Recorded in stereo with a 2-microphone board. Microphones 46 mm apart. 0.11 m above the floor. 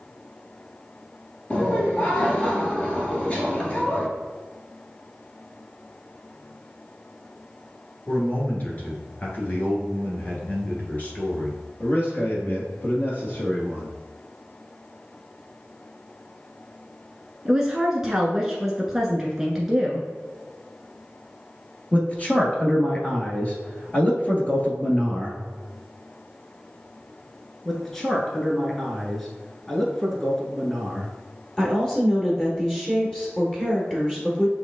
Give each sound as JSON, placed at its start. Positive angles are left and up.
{"t": 1.5, "sound": "laughter", "side_deg": 30, "distance_m": 1.8}
{"t": 8.1, "sound": "a man speaking", "side_deg": 35, "distance_m": 1.6}
{"t": 11.8, "sound": "a man speaking", "side_deg": 45, "distance_m": 1.9}
{"t": 17.4, "sound": "a woman speaking", "side_deg": -10, "distance_m": 1.1}
{"t": 21.9, "sound": "a man speaking", "side_deg": 30, "distance_m": 1.6}
{"t": 27.6, "sound": "a man speaking", "side_deg": 10, "distance_m": 1.2}
{"t": 31.6, "sound": "a woman speaking", "side_deg": 15, "distance_m": 1.6}